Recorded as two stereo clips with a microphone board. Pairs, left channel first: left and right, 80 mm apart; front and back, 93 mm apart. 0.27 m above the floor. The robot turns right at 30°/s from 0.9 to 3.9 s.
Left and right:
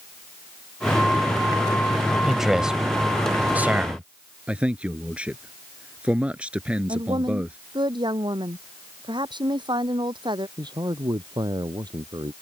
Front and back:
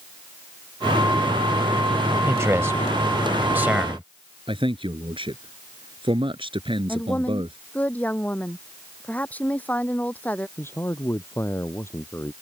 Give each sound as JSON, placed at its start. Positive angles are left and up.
{"t": 2.2, "sound": "a man speaking", "azimuth_deg": -175}
{"t": 4.5, "sound": "a man speaking", "azimuth_deg": -165}
{"t": 6.9, "sound": "a woman speaking", "azimuth_deg": -75}
{"t": 10.6, "sound": "a man speaking", "azimuth_deg": -65}